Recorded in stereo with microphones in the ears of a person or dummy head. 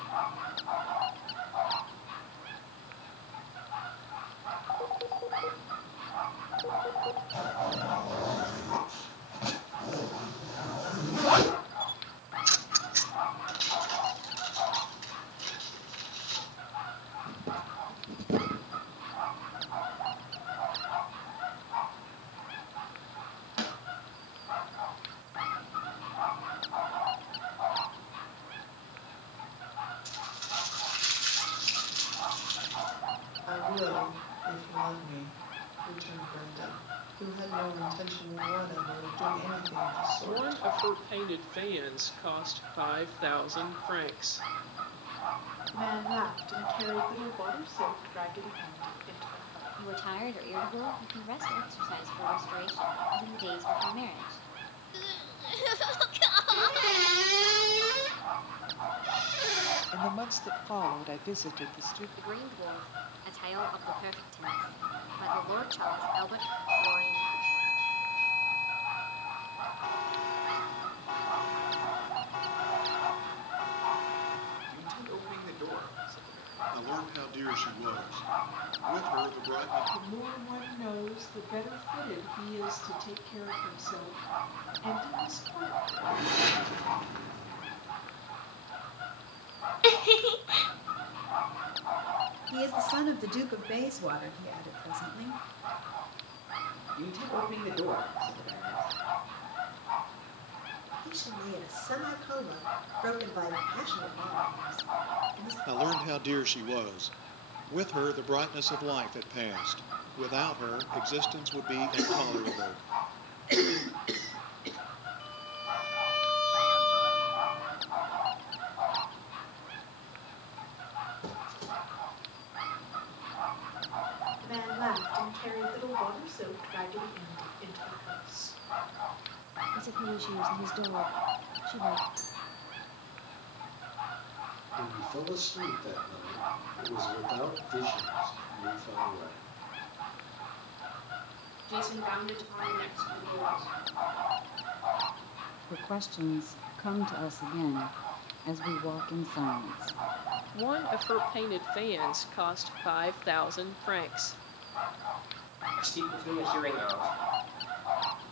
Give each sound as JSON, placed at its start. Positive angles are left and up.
{"t": 4.7, "sound": "a phone ringing", "side_deg": 40, "distance_m": 1.1}
{"t": 7.3, "sound": "a zipper", "side_deg": 25, "distance_m": 8.5}
{"t": 11.8, "sound": "a camera shutter", "side_deg": -15, "distance_m": 0.7}
{"t": 13.5, "sound": "tearing paper", "side_deg": -90, "distance_m": 3.0}
{"t": 17.2, "sound": "breathing", "side_deg": -55, "distance_m": 0.8}
{"t": 23.6, "sound": "a snare drum", "side_deg": -75, "distance_m": 2.5}
{"t": 30.1, "sound": "crumpling", "side_deg": -75, "distance_m": 3.0}
{"t": 33.5, "sound": "a woman speaking", "side_deg": -25, "distance_m": 5.5}
{"t": 40.2, "sound": "a woman speaking", "side_deg": -50, "distance_m": 0.8}
{"t": 45.7, "sound": "a woman speaking", "side_deg": -15, "distance_m": 2.5}
{"t": 49.8, "sound": "a woman speaking", "side_deg": 45, "distance_m": 1.6}
{"t": 54.9, "sound": "crying", "side_deg": 65, "distance_m": 0.5}
{"t": 56.5, "sound": "a squeak", "side_deg": -40, "distance_m": 1.0}
{"t": 59.9, "sound": "a woman speaking", "side_deg": 25, "distance_m": 0.7}
{"t": 62.2, "sound": "a woman speaking", "side_deg": -70, "distance_m": 0.7}
{"t": 66.4, "sound": "a doorbell", "side_deg": 10, "distance_m": 9.5}
{"t": 69.8, "sound": "a buzzer", "side_deg": 50, "distance_m": 1.4}
{"t": 74.7, "sound": "a man speaking", "side_deg": -85, "distance_m": 2.5}
{"t": 76.7, "sound": "a man speaking", "side_deg": -75, "distance_m": 1.6}
{"t": 79.9, "sound": "a woman speaking", "side_deg": 45, "distance_m": 3.0}
{"t": 85.9, "sound": "a whoosh", "side_deg": -40, "distance_m": 1.6}
{"t": 89.8, "sound": "a giggle", "side_deg": 60, "distance_m": 1.1}
{"t": 92.5, "sound": "a woman speaking", "side_deg": -50, "distance_m": 1.7}
{"t": 97.0, "sound": "a man speaking", "side_deg": -40, "distance_m": 3.0}
{"t": 100.9, "sound": "a woman speaking", "side_deg": -60, "distance_m": 4.5}
{"t": 105.7, "sound": "a man speaking", "side_deg": -45, "distance_m": 0.7}
{"t": 112.0, "sound": "a cough", "side_deg": -60, "distance_m": 1.7}
{"t": 115.2, "sound": "a violin", "side_deg": 5, "distance_m": 1.6}
{"t": 121.2, "sound": "a squeak", "side_deg": -50, "distance_m": 2.0}
{"t": 124.4, "sound": "a woman speaking", "side_deg": -20, "distance_m": 8.0}
{"t": 129.8, "sound": "a woman speaking", "side_deg": -65, "distance_m": 0.7}
{"t": 132.2, "sound": "a bell", "side_deg": 0, "distance_m": 5.0}
{"t": 134.8, "sound": "a man speaking", "side_deg": -25, "distance_m": 5.0}
{"t": 141.7, "sound": "a woman speaking", "side_deg": -65, "distance_m": 4.0}
{"t": 145.7, "sound": "a woman speaking", "side_deg": 35, "distance_m": 0.6}
{"t": 150.5, "sound": "a woman speaking", "side_deg": 50, "distance_m": 0.5}
{"t": 155.8, "sound": "a man speaking", "side_deg": -10, "distance_m": 3.5}